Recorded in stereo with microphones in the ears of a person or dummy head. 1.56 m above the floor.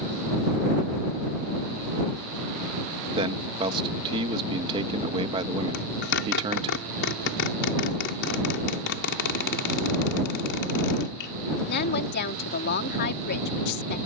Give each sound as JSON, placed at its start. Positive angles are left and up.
{"t": 3.2, "sound": "a man speaking", "side_deg": -30}
{"t": 5.7, "sound": "a zipper", "side_deg": 70}
{"t": 11.7, "sound": "a woman speaking", "side_deg": 55}